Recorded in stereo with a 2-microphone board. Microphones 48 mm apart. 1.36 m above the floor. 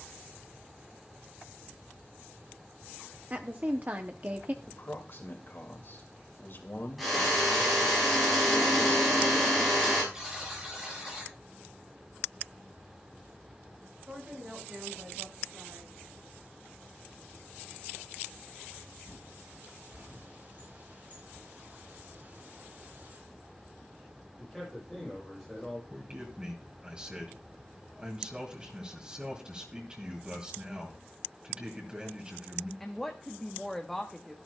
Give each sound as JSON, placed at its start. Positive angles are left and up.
{"t": 3.3, "sound": "a woman speaking", "side_deg": -35, "distance_m": 0.6}
{"t": 4.6, "sound": "a man speaking", "side_deg": 50, "distance_m": 2.0}
{"t": 7.0, "sound": "a drill", "side_deg": 0, "distance_m": 6.5}
{"t": 10.1, "sound": "a buzzer", "side_deg": -15, "distance_m": 8.5}
{"t": 14.1, "sound": "a woman speaking", "side_deg": -25, "distance_m": 5.0}
{"t": 19.1, "sound": "a bird", "side_deg": -45, "distance_m": 5.0}
{"t": 24.4, "sound": "a man speaking", "side_deg": -5, "distance_m": 7.0}
{"t": 25.9, "sound": "a man speaking", "side_deg": -20, "distance_m": 2.0}
{"t": 32.8, "sound": "a woman speaking", "side_deg": 10, "distance_m": 1.0}